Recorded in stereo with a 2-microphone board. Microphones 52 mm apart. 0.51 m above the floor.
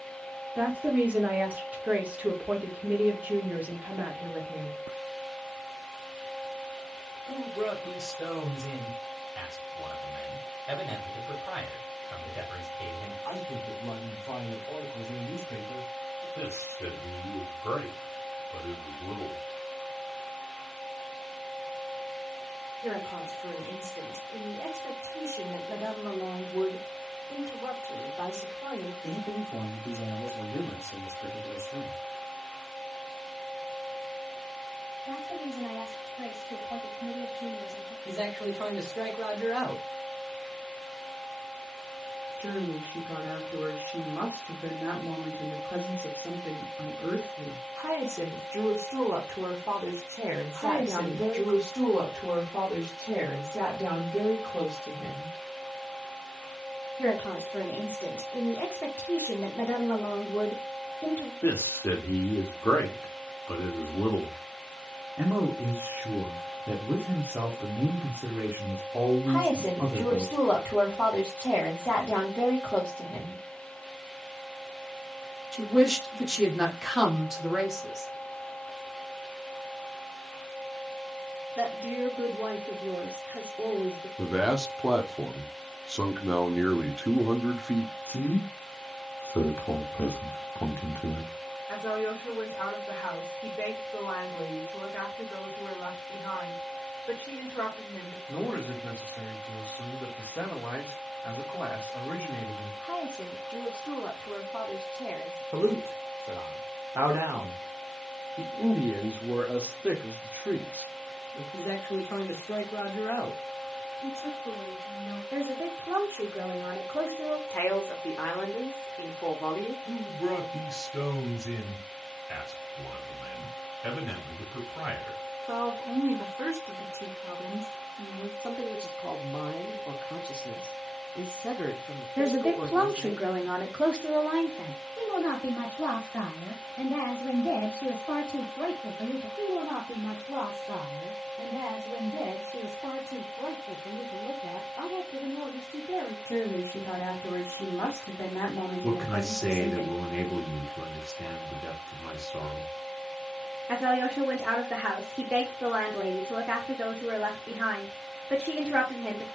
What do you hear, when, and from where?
0.6 s a woman speaking: 25° right (ahead or behind), 1.0 m
7.3 s a man speaking: centre (ahead or behind), 2.5 m
13.2 s a man speaking: 50° left (ahead or behind), 2 m
16.4 s a man speaking: 50° left (ahead or behind), 2 m
22.8 s a woman speaking: 50° right (ahead or behind), 1.7 m
29.0 s a man speaking: 55° left (ahead or behind), 1.8 m
35.0 s a woman speaking: 10° right (ahead or behind), 2.5 m
38.0 s a man speaking: 15° right (ahead or behind), 1.9 m
42.4 s a woman speaking: 30° right (ahead or behind), 1.2 m
47.8 s a woman speaking: 50° right (ahead or behind), 1.1 m
50.5 s a woman speaking: centre (ahead or behind), 1.8 m
57.0 s a woman speaking: 30° left (ahead or behind), 1.3 m
61.4 s a man speaking: 45° left (ahead or behind), 1.2 m
65.2 s a man speaking: 30° right (ahead or behind), 1.0 m
69.3 s a woman speaking: 15° left (ahead or behind), 1.9 m
75.5 s a woman speaking: 5° right (ahead or behind), 1.0 m
81.6 s a woman speaking: 25° right (ahead or behind), 0.9 m
84.2 s a man speaking: 5° right (ahead or behind), 0.7 m
88.1 s a man speaking: 40° left (ahead or behind), 1.1 m
91.7 s a woman speaking: 35° left (ahead or behind), 1.9 m
98.3 s a man speaking: 30° left (ahead or behind), 1.6 m
102.8 s a woman speaking: 15° left (ahead or behind), 0.8 m
105.5 s a man speaking: 50° right (ahead or behind), 1.2 m
108.4 s a man speaking: 25° right (ahead or behind), 0.8 m
111.5 s a man speaking: 45° left (ahead or behind), 1.1 m
114.0 s a woman speaking: 60° left (ahead or behind), 2 m
115.3 s a woman speaking: 40° right (ahead or behind), 1.0 m
117.5 s a woman speaking: 35° left (ahead or behind), 1.1 m
119.8 s a man speaking: 5° right (ahead or behind), 2.5 m
125.5 s a woman speaking: 50° right (ahead or behind), 1.2 m
128.4 s a man speaking: 15° left (ahead or behind), 0.7 m
132.2 s a woman speaking: 15° right (ahead or behind), 0.7 m
135.0 s a woman speaking: 20° left (ahead or behind), 2.0 m
139.4 s a woman speaking: 50° right (ahead or behind), 1.0 m
146.2 s a woman speaking: 55° left (ahead or behind), 2.5 m
148.8 s a man speaking: 5° left (ahead or behind), 1.2 m
153.7 s a woman speaking: 15° right (ahead or behind), 0.8 m